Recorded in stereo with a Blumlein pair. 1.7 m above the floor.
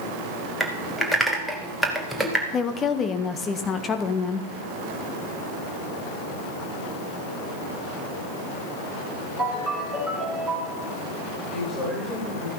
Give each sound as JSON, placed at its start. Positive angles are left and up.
{"t": 0.6, "sound": "typing on a keyboard", "azimuth_deg": 0, "distance_m": 2.5}
{"t": 2.5, "sound": "a woman speaking", "azimuth_deg": 20, "distance_m": 1.7}
{"t": 9.4, "sound": "a ringtone", "azimuth_deg": 5, "distance_m": 7.0}
{"t": 11.5, "sound": "a woman speaking", "azimuth_deg": 0, "distance_m": 8.0}